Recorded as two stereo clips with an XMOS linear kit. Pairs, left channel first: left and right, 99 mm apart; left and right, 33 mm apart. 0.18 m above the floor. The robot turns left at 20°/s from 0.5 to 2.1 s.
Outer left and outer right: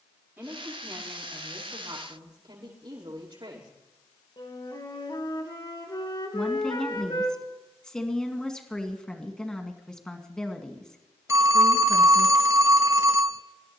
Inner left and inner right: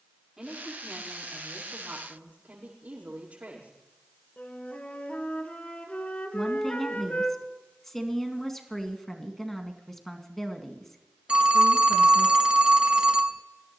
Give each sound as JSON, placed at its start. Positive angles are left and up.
{"t": 0.4, "sound": "a woman speaking", "azimuth_deg": -20, "distance_m": 7.0}
{"t": 4.4, "sound": "a flute", "side_deg": 45, "distance_m": 2.0}
{"t": 6.3, "sound": "a woman speaking", "side_deg": 5, "distance_m": 2.0}
{"t": 11.3, "sound": "a phone ringing", "side_deg": -30, "distance_m": 1.0}